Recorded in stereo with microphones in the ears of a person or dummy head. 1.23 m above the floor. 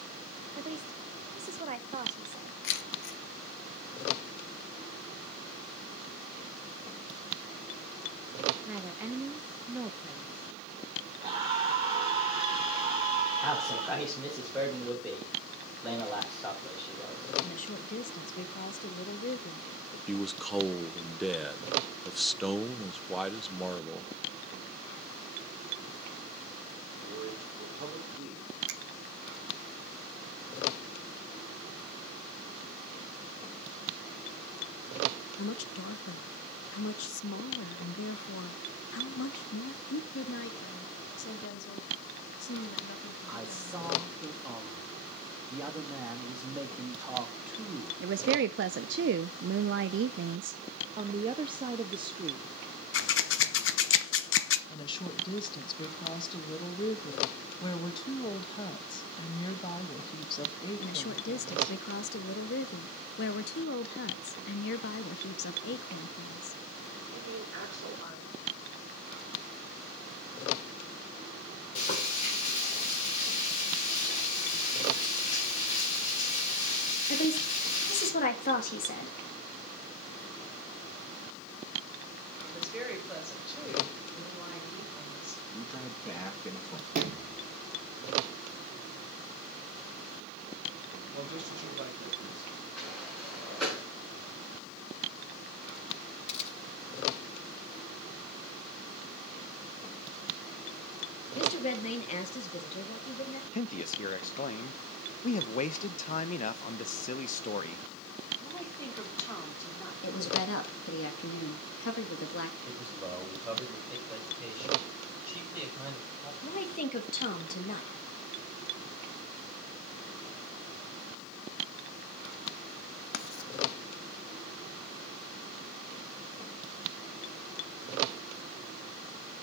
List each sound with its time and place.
0.6 s a woman speaking: 40° right (ahead or behind), 1.0 m
2.6 s keys jangling: 70° left (ahead or behind), 0.8 m
8.7 s a woman speaking: 15° right (ahead or behind), 0.8 m
11.2 s a scream: 25° right (ahead or behind), 4.5 m
13.4 s a man speaking: centre (ahead or behind), 4 m
17.4 s a woman speaking: 40° left (ahead or behind), 0.7 m
20.1 s a man speaking: 5° right (ahead or behind), 0.6 m
27.0 s a man speaking: 45° right (ahead or behind), 3.5 m
28.7 s a finger snap: 70° right (ahead or behind), 1.3 m
35.4 s a woman speaking: 75° left (ahead or behind), 0.8 m
40.1 s a woman speaking: 65° left (ahead or behind), 1.7 m
43.3 s a man speaking: 10° right (ahead or behind), 2 m
48.0 s a woman speaking: 65° right (ahead or behind), 0.5 m
51.0 s a woman speaking: 30° right (ahead or behind), 0.6 m
52.9 s scissors: 65° left (ahead or behind), 0.8 m
54.7 s a woman speaking: 25° left (ahead or behind), 1.2 m
60.8 s a woman speaking: 50° left (ahead or behind), 0.6 m
67.1 s a woman speaking: 70° right (ahead or behind), 5 m
71.8 s frying: 40° left (ahead or behind), 3 m
77.1 s a woman speaking: 45° left (ahead or behind), 2.0 m
82.4 s a woman speaking: 5° right (ahead or behind), 5 m
85.5 s a man speaking: centre (ahead or behind), 1.4 m
86.9 s a sliding door: 45° right (ahead or behind), 1.7 m
91.1 s a man speaking: 60° right (ahead or behind), 1.4 m
92.8 s a sliding door: centre (ahead or behind), 5 m
96.3 s a camera shutter: 35° left (ahead or behind), 1.3 m
101.3 s a woman speaking: 35° left (ahead or behind), 1.4 m
103.5 s a man speaking: 40° left (ahead or behind), 0.6 m
108.4 s a woman speaking: 15° left (ahead or behind), 3.5 m
110.0 s a woman speaking: 75° left (ahead or behind), 2 m
112.6 s a man speaking: 10° right (ahead or behind), 5 m
116.4 s a woman speaking: 45° left (ahead or behind), 1.4 m
123.1 s writing: 65° left (ahead or behind), 0.7 m